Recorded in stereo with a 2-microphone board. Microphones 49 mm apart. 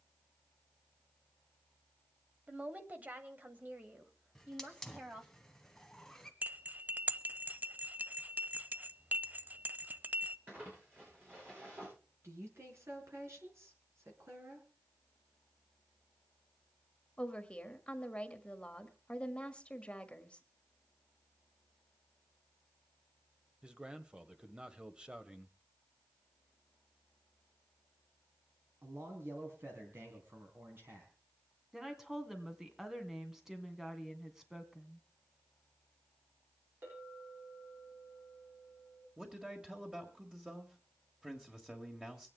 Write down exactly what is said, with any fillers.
The moment the dragon comes near you, you must tear off. Do you think so, Patience? Said Clara. Over here, on the right of the log, are the master draggers. His grandfather could not help shouting. A long yellow feather dangled from her orange hat. Then I told them of the other names Dim and Gaudian had spoken. What did I tell about Kutuzov? Prince Vasily now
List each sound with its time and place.
2.5 s a woman speaking: 30° right (ahead or behind), 1.5 m
4.3 s a hiss: 10° left (ahead or behind), 1.4 m
6.4 s cutlery clinking: 35° right (ahead or behind), 0.6 m
10.5 s crumpling: 40° right (ahead or behind), 10 m
12.2 s a woman speaking: 65° right (ahead or behind), 4.5 m
17.2 s a woman speaking: 25° left (ahead or behind), 1.5 m
23.6 s a man speaking: 15° right (ahead or behind), 1.1 m
28.8 s a man speaking: 55° right (ahead or behind), 3 m
31.7 s a woman speaking: 5° right (ahead or behind), 2 m
36.8 s a clink: 45° right (ahead or behind), 9 m
39.2 s a man speaking: 15° right (ahead or behind), 1.7 m